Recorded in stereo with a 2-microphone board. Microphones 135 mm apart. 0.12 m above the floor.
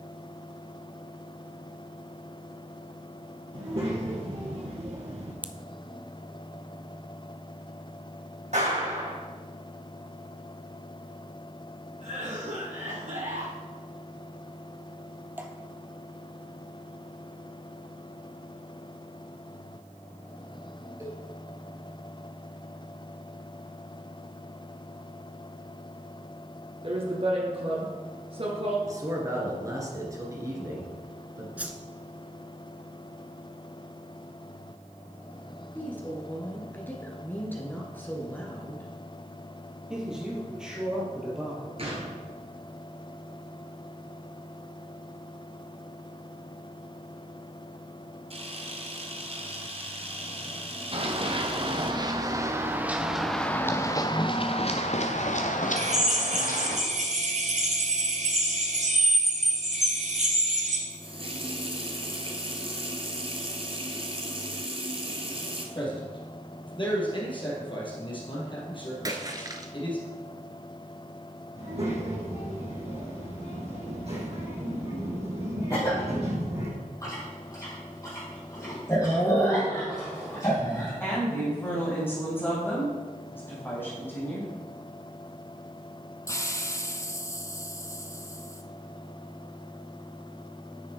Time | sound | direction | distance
3.5 | a child speaking | 40° right (ahead or behind) | 1.8 m
5.4 | a pop | 10° right (ahead or behind) | 0.5 m
8.5 | a clap | 65° right (ahead or behind) | 4.5 m
12.0 | a cough | 65° right (ahead or behind) | 3.5 m
15.4 | dripping | 15° right (ahead or behind) | 0.9 m
21.0 | a cowbell | 25° right (ahead or behind) | 2.5 m
26.8 | a woman speaking | 45° right (ahead or behind) | 1.8 m
28.9 | a man speaking | 25° right (ahead or behind) | 1.9 m
31.6 | a whoosh | 10° right (ahead or behind) | 0.7 m
35.8 | a woman speaking | 15° left (ahead or behind) | 1.9 m
39.9 | a man speaking | 5° right (ahead or behind) | 3 m
41.8 | a gunshot | 45° right (ahead or behind) | 2.0 m
48.3 | a camera shutter | 50° right (ahead or behind) | 1.2 m
50.9 | running footsteps | 45° right (ahead or behind) | 2.0 m
55.8 | a drill | 60° right (ahead or behind) | 1.6 m
60.9 | a running tap | 45° right (ahead or behind) | 1.4 m
65.8 | a man speaking | 40° left (ahead or behind) | 3 m
69.0 | a splash | 30° right (ahead or behind) | 1.0 m
71.6 | a child speaking | 50° right (ahead or behind) | 4 m
75.7 | a cough | 25° left (ahead or behind) | 3 m
77.0 | chewing | 25° left (ahead or behind) | 3.5 m
81.0 | a woman speaking | 15° left (ahead or behind) | 4 m
86.3 | a hiss | 25° left (ahead or behind) | 0.7 m